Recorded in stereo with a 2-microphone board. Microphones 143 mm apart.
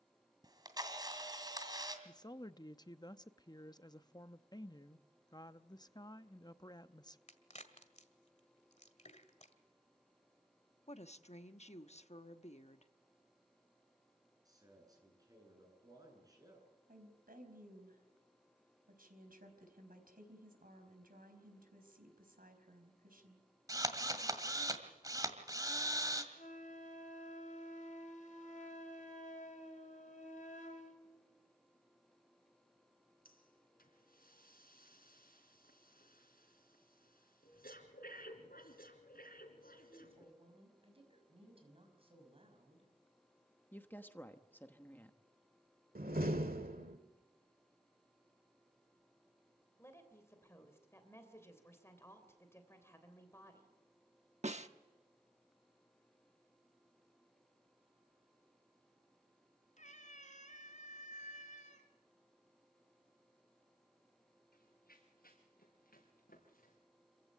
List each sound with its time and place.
0.4 s a camera shutter: 30° right (ahead or behind), 2.5 m
2.0 s a woman speaking: 25° left (ahead or behind), 0.6 m
7.3 s a crack: 50° left (ahead or behind), 1.8 m
10.9 s a woman speaking: 45° left (ahead or behind), 1.0 m
14.4 s a man speaking: 25° right (ahead or behind), 8.5 m
16.9 s a woman speaking: 75° right (ahead or behind), 4.5 m
23.7 s a drill: 25° right (ahead or behind), 2.0 m
26.3 s a flute: 60° left (ahead or behind), 2.5 m
33.2 s breathing: 90° left, 3 m
39.9 s a woman speaking: 40° right (ahead or behind), 5.5 m
43.7 s a woman speaking: 15° left (ahead or behind), 0.9 m
46.0 s a door slam: 80° right, 1.6 m
49.8 s a woman speaking: 15° left (ahead or behind), 3 m
54.4 s a snare drum: 50° right (ahead or behind), 1.0 m
59.8 s a cat meowing: 55° left (ahead or behind), 3 m
64.5 s running footsteps: 85° left, 4.5 m; by 66.8 s 65° left (ahead or behind), 6 m